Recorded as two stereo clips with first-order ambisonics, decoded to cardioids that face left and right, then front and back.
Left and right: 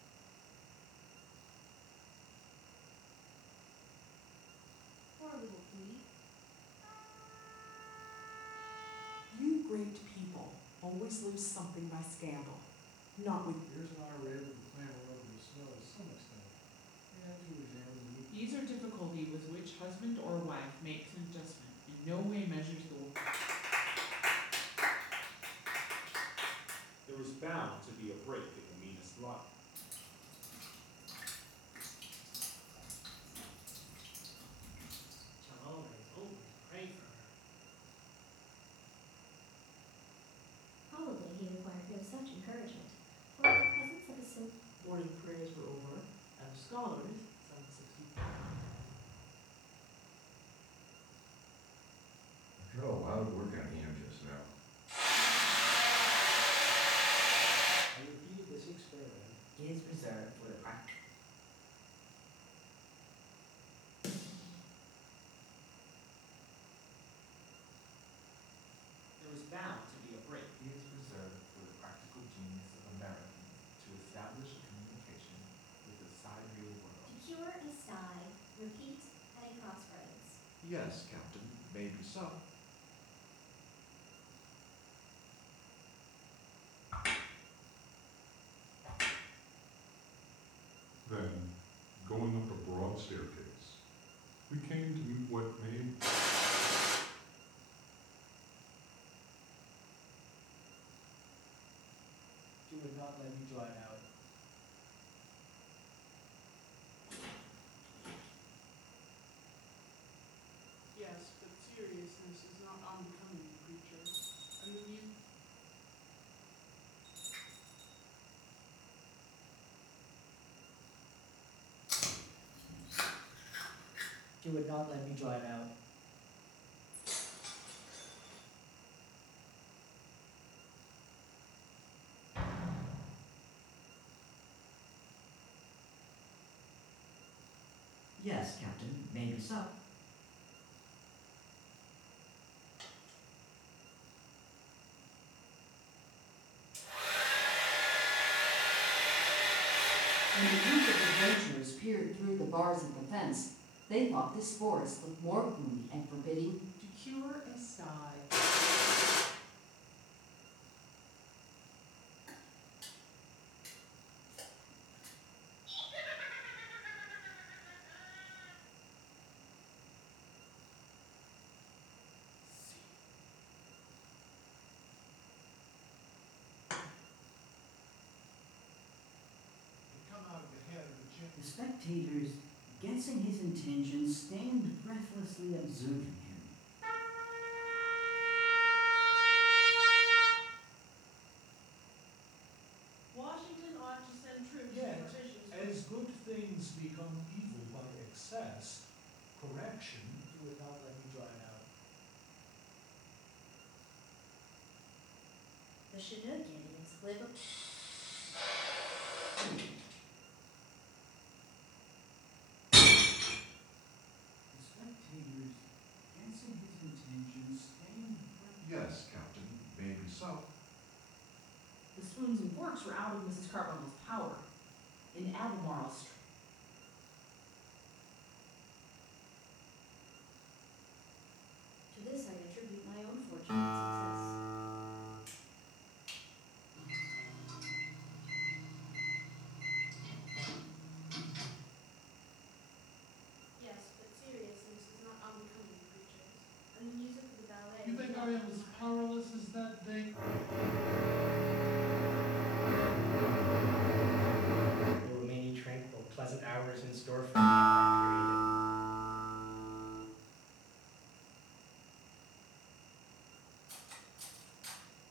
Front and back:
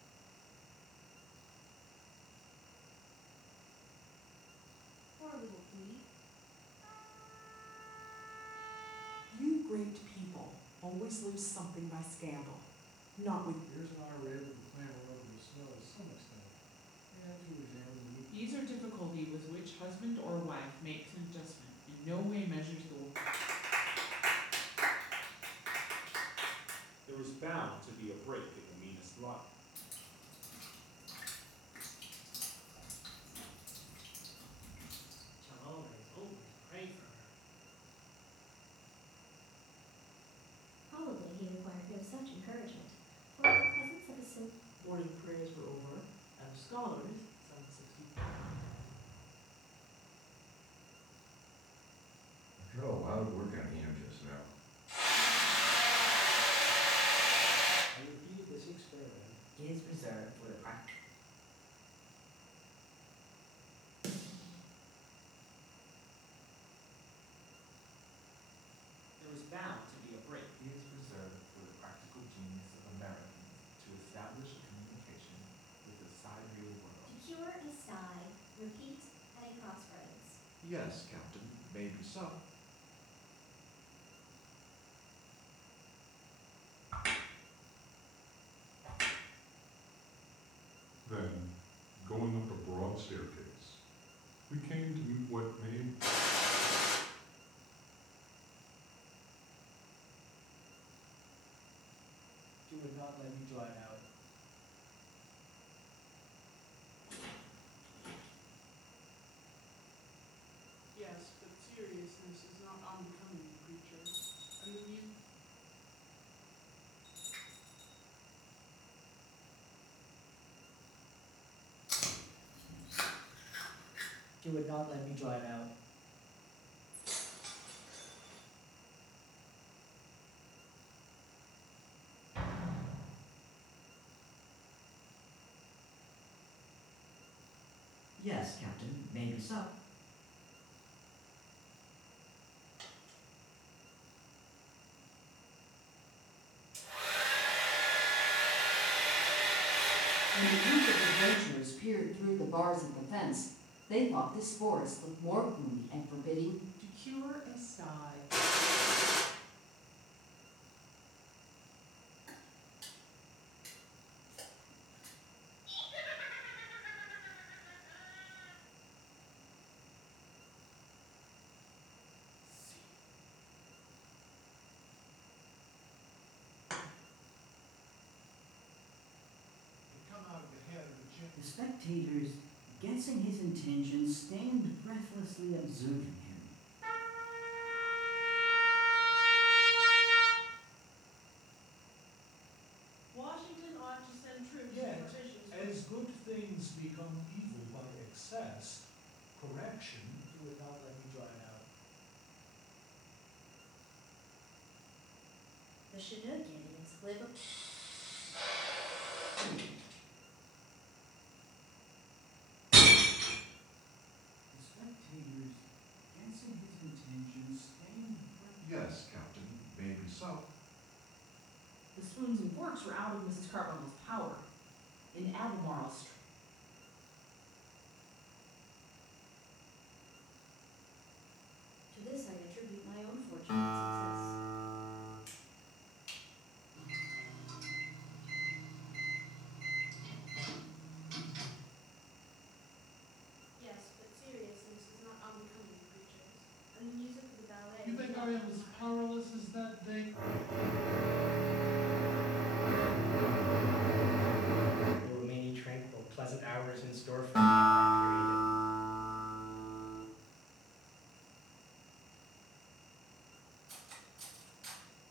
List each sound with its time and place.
5.2 s a woman speaking: 30° left, 1.3 m
6.8 s a trumpet: 120° right, 1.5 m
9.3 s a woman speaking: 95° left, 0.6 m
13.7 s a man speaking: 125° right, 1.7 m
18.3 s a woman speaking: 50° left, 0.5 m
23.1 s a clap: 175° left, 1.3 m
27.1 s a man speaking: 175° right, 1.2 m
29.8 s dripping: 10° right, 1.2 m
35.4 s a man speaking: 75° right, 0.8 m
40.9 s a woman speaking: 125° right, 1.8 m
43.4 s a piano: 110° right, 0.7 m
44.8 s a woman speaking: 5° left, 1.2 m
48.2 s an explosion: 95° right, 1.0 m
52.6 s a man speaking: 110° right, 1.0 m
54.9 s a scream: 5° left, 1.2 m
57.9 s a man speaking: 5° left, 0.9 m
59.6 s a man speaking: 115° right, 1.0 m
60.9 s tapping: 145° right, 1.2 m
64.0 s a snare drum: 135° left, 0.6 m
69.2 s a man speaking: 135° right, 1.2 m
70.6 s a man speaking: straight behind, 1.4 m
77.1 s a woman speaking: 45° left, 0.8 m
80.6 s a man speaking: 100° left, 0.7 m
86.9 s a crack: 140° left, 0.8 m
91.0 s a man speaking: 110° right, 0.9 m
96.0 s a gunshot: 20° right, 0.8 m
102.7 s a man speaking: 160° left, 0.7 m
107.0 s a rattle: 10° left, 1.3 m
111.0 s a woman speaking: 80° left, 0.5 m
114.0 s a bell: 45° right, 0.9 m
117.3 s a finger snap: 135° right, 1.1 m
121.9 s chewing: 50° left, 0.5 m
124.4 s a man speaking: 95° right, 0.6 m
126.9 s keys jangling: 110° left, 0.7 m
132.3 s an explosion: 135° right, 1.2 m
138.2 s a man speaking: 60° left, 1.3 m
142.8 s a dropped coin: straight behind, 1.4 m
146.7 s a hair dryer: 115° right, 1.9 m
150.3 s a woman speaking: 30° right, 1.2 m
156.8 s a woman speaking: 175° left, 1.2 m
158.3 s a gunshot: 70° left, 0.6 m
162.3 s footsteps: 160° right, 1.8 m; by 165.2 s 40° left, 1.7 m
165.7 s laughter: 20° right, 1.3 m
172.4 s whispering: 85° left, 0.5 m
176.7 s chopping: 105° left, 0.7 m
179.9 s a man speaking: 175° right, 1.7 m
181.4 s a man speaking: 175° left, 0.5 m
186.8 s a trumpet: 130° right, 1.3 m
193.1 s a woman speaking: straight ahead, 1.2 m
194.7 s a man speaking: 5° right, 1.1 m
200.3 s a man speaking: 25° right, 0.9 m
205.9 s a woman speaking: 120° left, 0.7 m
207.3 s a pop: 90° left, 1.1 m
212.7 s breaking glass: 160° right, 2.0 m
214.5 s a man speaking: 135° right, 1.0 m
218.6 s a man speaking: 110° right, 1.2 m
222.0 s a woman speaking: 175° left, 0.9 m
231.9 s a woman speaking: 45° left, 1.1 m
233.5 s a guitar: 25° right, 1.1 m
235.3 s a finger snap: straight ahead, 1.5 m
236.8 s a microwave: 140° right, 0.8 m
243.6 s a woman speaking: 105° right, 1.1 m
247.8 s a man speaking: 5° left, 1.1 m
250.1 s a drill: 165° right, 1.6 m
255.0 s a man speaking: 25° right, 1.0 m
257.4 s a guitar: 90° left, 1.1 m
263.7 s cutlery clinking: 125° right, 1.9 m